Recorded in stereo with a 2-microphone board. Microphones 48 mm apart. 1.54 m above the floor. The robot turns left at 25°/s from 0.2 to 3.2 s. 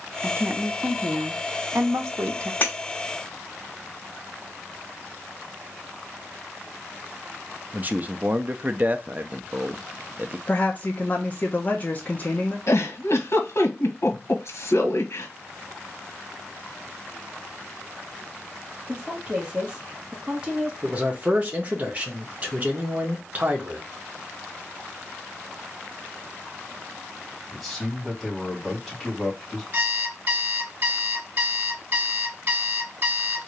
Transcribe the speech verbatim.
I can't move from here. And mostly to When she was informed of her death, I have been told that the... Perhaps you can let me see the ledgers containing them? I know, silly. In some places, the continuous... It was our first introduction to a genuine tide rip. It seemed that they were about to give up this...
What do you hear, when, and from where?
0.2 s a woman speaking: 45° right, 0.7 m; by 2.5 s 100° right, 0.7 m
2.6 s breaking glass: 35° left (ahead or behind), 1.8 m
7.7 s a man speaking: 35° right (ahead or behind), 0.5 m
10.5 s a woman speaking: 30° left (ahead or behind), 0.9 m
12.7 s a giggle: 65° left (ahead or behind), 1.0 m
18.9 s a woman speaking: 25° right (ahead or behind), 1.1 m
20.8 s a man speaking: 30° right (ahead or behind), 1.2 m
27.5 s a man speaking: 5° right (ahead or behind), 2.5 m
29.7 s an alarm clock: 35° right (ahead or behind), 1.2 m